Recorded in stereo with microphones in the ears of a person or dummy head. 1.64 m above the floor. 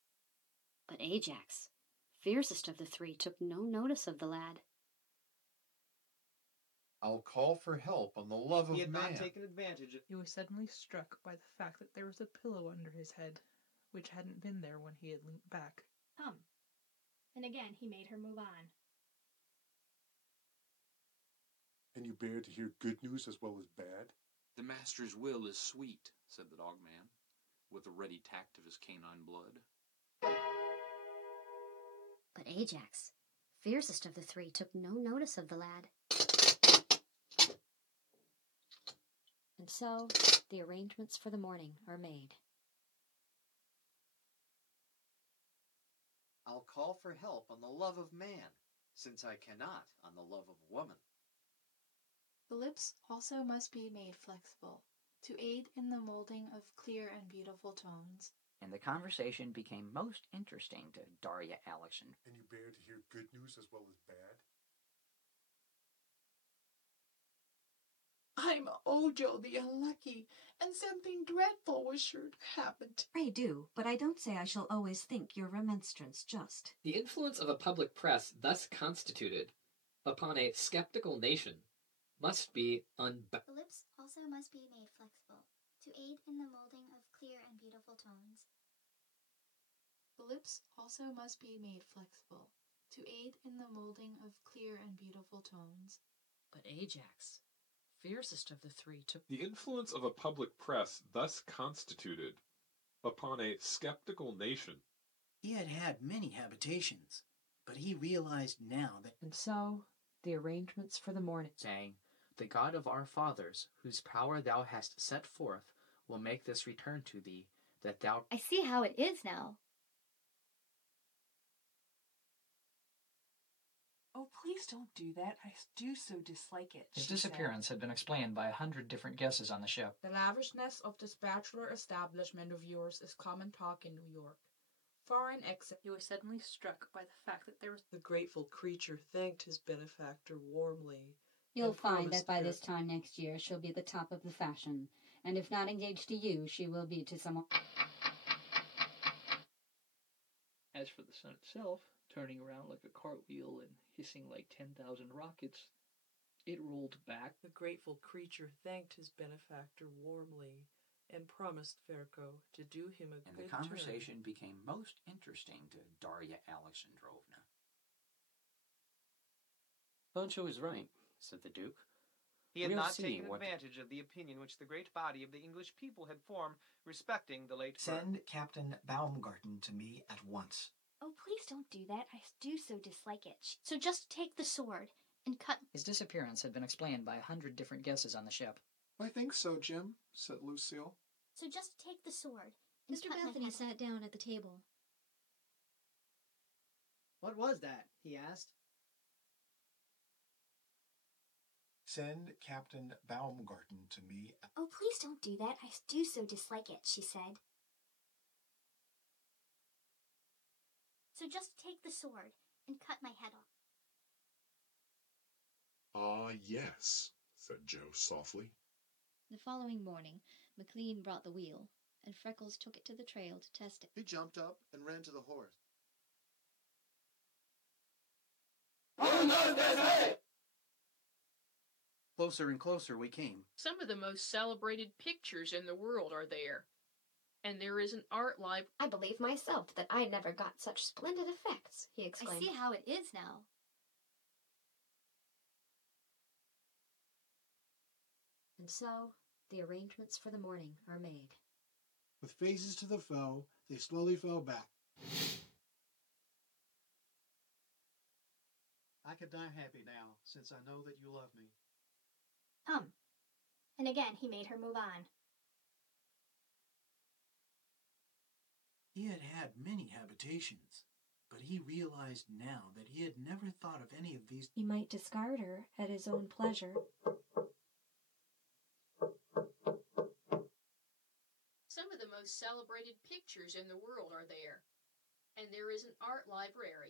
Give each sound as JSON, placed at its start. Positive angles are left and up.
{"t": 0.9, "sound": "a woman speaking", "side_deg": -10, "distance_m": 0.7}
{"t": 7.0, "sound": "a man speaking", "side_deg": -50, "distance_m": 0.9}
{"t": 8.7, "sound": "a man speaking", "side_deg": 55, "distance_m": 0.7}
{"t": 10.1, "sound": "a woman speaking", "side_deg": 50, "distance_m": 0.5}
{"t": 16.2, "sound": "a woman speaking", "side_deg": -45, "distance_m": 0.7}
{"t": 21.9, "sound": "a man speaking", "side_deg": -30, "distance_m": 0.6}
{"t": 24.6, "sound": "a man speaking", "side_deg": -80, "distance_m": 0.7}
{"t": 30.2, "sound": "a piano", "side_deg": 45, "distance_m": 0.5}
{"t": 32.4, "sound": "a woman speaking", "side_deg": -50, "distance_m": 0.5}
{"t": 36.1, "sound": "tape being pulled", "side_deg": 0, "distance_m": 1.0}
{"t": 39.6, "sound": "a woman speaking", "side_deg": 30, "distance_m": 0.6}
{"t": 46.5, "sound": "a man speaking", "side_deg": 50, "distance_m": 0.8}
{"t": 52.5, "sound": "a woman speaking", "side_deg": 55, "distance_m": 0.9}
{"t": 58.6, "sound": "a man speaking", "side_deg": -15, "distance_m": 0.5}
{"t": 62.2, "sound": "a man speaking", "side_deg": -70, "distance_m": 1.1}
{"t": 68.4, "sound": "a woman speaking", "side_deg": 65, "distance_m": 1.1}
{"t": 73.1, "sound": "a woman speaking", "side_deg": 0, "distance_m": 1.4}
{"t": 76.8, "sound": "a man speaking", "side_deg": -35, "distance_m": 0.7}
{"t": 83.5, "sound": "a woman speaking", "side_deg": 65, "distance_m": 1.2}
{"t": 90.2, "sound": "a woman speaking", "side_deg": -75, "distance_m": 1.2}
{"t": 96.5, "sound": "a woman speaking", "side_deg": 60, "distance_m": 0.7}
{"t": 99.3, "sound": "a man speaking", "side_deg": 0, "distance_m": 0.6}
{"t": 105.4, "sound": "a man speaking", "side_deg": 60, "distance_m": 0.8}
{"t": 109.2, "sound": "a woman speaking", "side_deg": 5, "distance_m": 0.7}
{"t": 111.6, "sound": "a man speaking", "side_deg": 60, "distance_m": 0.6}
{"t": 118.3, "sound": "a woman speaking", "side_deg": 15, "distance_m": 0.6}
{"t": 124.1, "sound": "a woman speaking", "side_deg": 0, "distance_m": 1.4}
{"t": 127.0, "sound": "a man speaking", "side_deg": 0, "distance_m": 1.4}
{"t": 130.0, "sound": "a woman speaking", "side_deg": 80, "distance_m": 0.7}
{"t": 135.8, "sound": "a woman speaking", "side_deg": -70, "distance_m": 0.9}
{"t": 137.9, "sound": "a woman speaking", "side_deg": 80, "distance_m": 0.8}
{"t": 141.6, "sound": "a woman speaking", "side_deg": 15, "distance_m": 0.9}
{"t": 147.5, "sound": "ticking", "side_deg": 25, "distance_m": 0.7}
{"t": 150.7, "sound": "a man speaking", "side_deg": -5, "distance_m": 0.5}
{"t": 157.4, "sound": "a woman speaking", "side_deg": -45, "distance_m": 0.8}
{"t": 163.2, "sound": "a man speaking", "side_deg": -60, "distance_m": 1.1}
{"t": 170.2, "sound": "a man speaking", "side_deg": -20, "distance_m": 0.6}
{"t": 172.6, "sound": "a man speaking", "side_deg": -5, "distance_m": 0.7}
{"t": 177.8, "sound": "a man speaking", "side_deg": 5, "distance_m": 1.4}
{"t": 181.0, "sound": "a woman speaking", "side_deg": -5, "distance_m": 0.6}
{"t": 183.7, "sound": "a woman speaking", "side_deg": 0, "distance_m": 0.8}
{"t": 185.7, "sound": "a man speaking", "side_deg": 50, "distance_m": 0.5}
{"t": 189.0, "sound": "a woman speaking", "side_deg": 5, "distance_m": 1.0}
{"t": 191.4, "sound": "a woman speaking", "side_deg": 20, "distance_m": 0.7}
{"t": 192.9, "sound": "a woman speaking", "side_deg": -60, "distance_m": 0.8}
{"t": 197.2, "sound": "a man speaking", "side_deg": 45, "distance_m": 0.6}
{"t": 201.9, "sound": "a man speaking", "side_deg": 0, "distance_m": 1.3}
{"t": 204.6, "sound": "a woman speaking", "side_deg": 65, "distance_m": 1.3}
{"t": 211.2, "sound": "a woman speaking", "side_deg": -15, "distance_m": 0.9}
{"t": 215.9, "sound": "a man speaking", "side_deg": 50, "distance_m": 1.0}
{"t": 219.3, "sound": "a woman speaking", "side_deg": -30, "distance_m": 0.6}
{"t": 224.0, "sound": "a man speaking", "side_deg": -75, "distance_m": 0.7}
{"t": 229.0, "sound": "a shout", "side_deg": 15, "distance_m": 1.0}
{"t": 232.2, "sound": "a man speaking", "side_deg": 60, "distance_m": 0.7}
{"t": 233.6, "sound": "a woman speaking", "side_deg": 0, "distance_m": 0.6}
{"t": 238.8, "sound": "a woman speaking", "side_deg": 20, "distance_m": 1.1}
{"t": 242.2, "sound": "a woman speaking", "side_deg": -65, "distance_m": 0.8}
{"t": 248.6, "sound": "a woman speaking", "side_deg": 80, "distance_m": 0.9}
{"t": 252.2, "sound": "a man speaking", "side_deg": 75, "distance_m": 0.6}
{"t": 255.0, "sound": "a whoosh", "side_deg": 10, "distance_m": 1.0}
{"t": 259.0, "sound": "a man speaking", "side_deg": 70, "distance_m": 0.9}
{"t": 262.7, "sound": "a woman speaking", "side_deg": -80, "distance_m": 1.1}
{"t": 268.9, "sound": "a man speaking", "side_deg": -60, "distance_m": 1.2}
{"t": 274.6, "sound": "a woman speaking", "side_deg": -20, "distance_m": 0.6}
{"t": 276.1, "sound": "knocking", "side_deg": 40, "distance_m": 0.7}
{"t": 281.7, "sound": "a woman speaking", "side_deg": 55, "distance_m": 1.1}